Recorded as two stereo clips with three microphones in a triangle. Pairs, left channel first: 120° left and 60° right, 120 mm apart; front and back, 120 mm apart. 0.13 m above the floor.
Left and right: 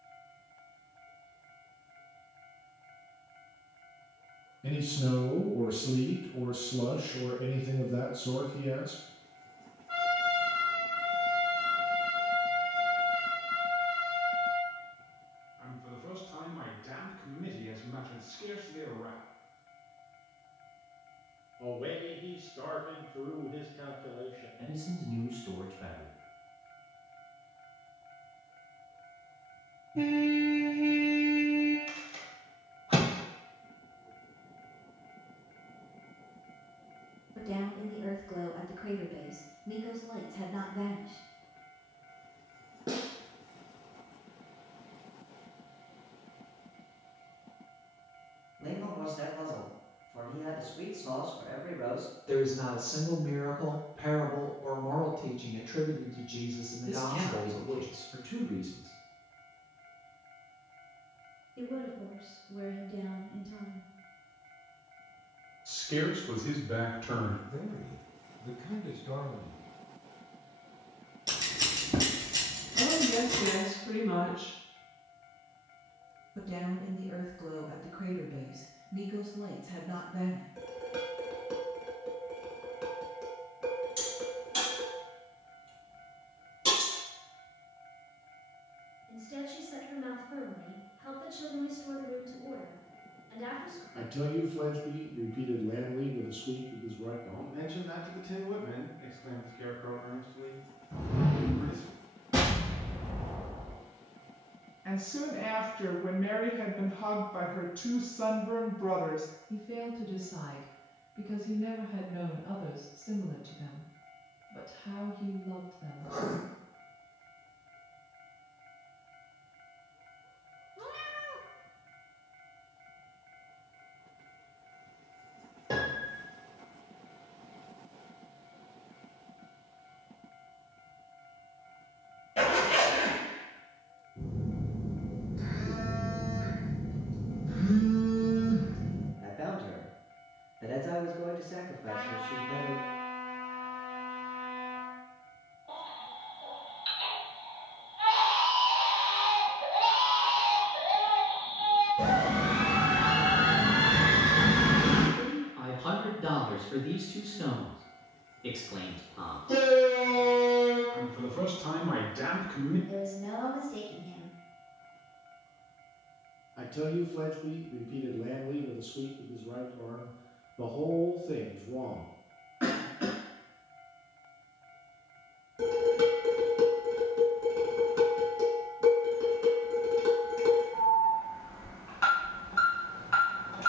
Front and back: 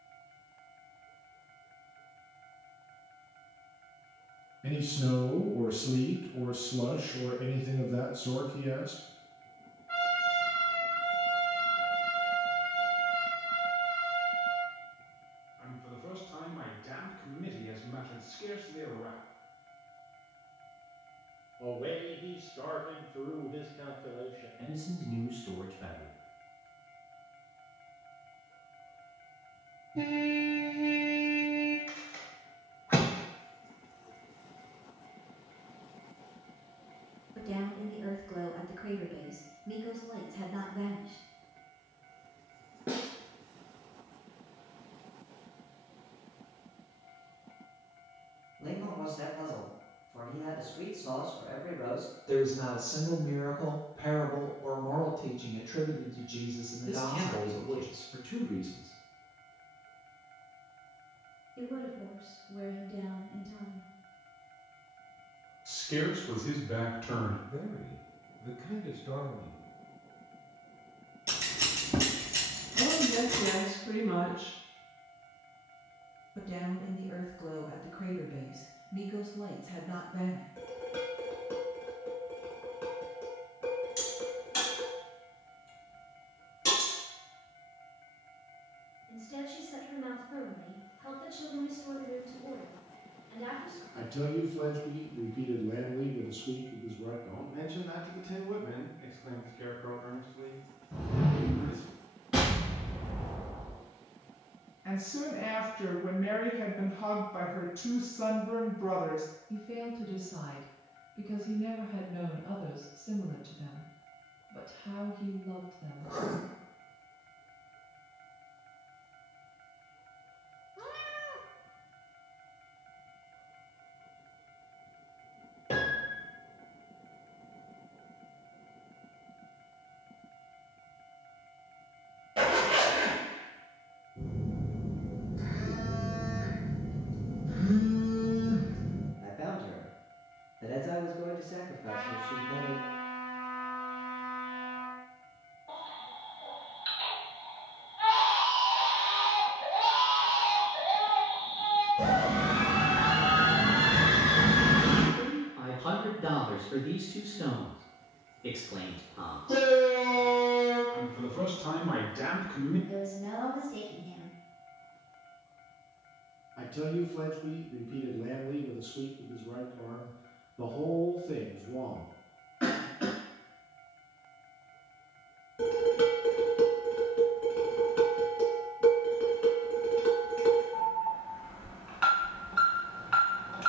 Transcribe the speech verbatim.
Any snow or sleet or slush or anything of that sort? He asked. And for the first time, my damned committee has mattered scarcely a rap. Away he started through his calculation. Edison's new storage battery. Down in the earth glow at the crater base, Miko's lights had not vanished. Lincoln was that puzzled, for he had a sweet sauce for every roast. There was not a single miracle, parable, or moral teaching attributed to Jesus in the Gospels. This cannot be the case for two reasons. It would, of course, wear him down in time. Scarce was his back turned. Very. The kindest darling. Oh, yes, yes, pretty much. But down in the earth glow at the crater base, Miko's lights had not vanished. Instead, she set her mouth firmly, helped the children restore the room to order, and after school... I tell you, Fledgeby, repeated Lanley with a squeak of his right... Don't mention that to the Tin Woodman, exclaimed the Scarecrow earnestly. And soon after, when Mary had been hugged by her two sunburned brothers, he failed to decide, because he never had known others similar to them. But how he loved them. I found her, but as I was going to sacrifice her, she bellowed... Twenty-five hundred dollars for these two stones, exclaimed Tom. And for the first time, my damned committee... There was no mistaking him. I tell you, Fledgeby, repeated Lanley with a squeak of his right arm, the whole thing's wrong.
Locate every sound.
4.6 s a man speaking: 115° left, 1.8 m
9.9 s a trumpet: 65° right, 1.8 m
15.6 s a man speaking: 55° right, 1.7 m
21.6 s a man speaking: 35° left, 1.3 m
24.6 s a man speaking: 120° right, 1.1 m
29.9 s a trumpet: 130° right, 0.5 m
31.9 s a rattle: 65° right, 0.7 m
37.4 s a woman speaking: 85° right, 1.3 m
42.9 s a snare drum: 110° right, 0.7 m
48.6 s a man speaking: 15° left, 1.9 m
52.3 s a woman speaking: 15° left, 1.3 m
56.9 s a man speaking: 10° right, 1.6 m
61.6 s a woman speaking: 130° left, 1.8 m
65.7 s a man speaking: 30° right, 1.7 m
67.5 s a man speaking: 140° left, 1.3 m
71.3 s scissors: 115° right, 0.5 m
72.7 s a woman speaking: 145° right, 1.1 m
76.3 s a woman speaking: 65° right, 2.0 m
80.6 s dishes clattering: 15° left, 0.7 m
84.0 s a crack: 50° right, 1.6 m
89.1 s a woman speaking: 150° right, 1.2 m
93.9 s a man speaking: 150° right, 1.9 m
97.2 s a man speaking: 10° right, 1.4 m
100.9 s a whoosh: 105° left, 0.8 m
102.3 s an explosion: 95° right, 1.6 m
104.8 s a woman speaking: 50° left, 1.2 m
109.5 s a woman speaking: 175° left, 1.6 m
116.0 s writing: 75° right, 1.8 m
120.8 s a cat meowing: 95° right, 0.6 m
125.7 s a piano: 10° right, 0.5 m
132.4 s a zipper: 140° left, 1.0 m
134.2 s a phone buzzing: 175° right, 1.3 m
139.2 s a man speaking: 15° left, 2.0 m
141.8 s a trumpet: 170° right, 1.1 m
145.7 s a baby crying: 60° right, 1.7 m
152.0 s a scream: 170° left, 1.4 m
155.2 s a man speaking: 165° right, 1.1 m
159.5 s a shout: straight behind, 1.4 m
160.9 s a man speaking: 60° left, 1.5 m
162.9 s a woman speaking: straight behind, 1.6 m
166.6 s a man speaking: 150° left, 1.2 m
172.6 s a cough: 55° right, 1.1 m
175.6 s dishes clattering: 60° right, 0.8 m
180.7 s an alarm: 110° left, 0.8 m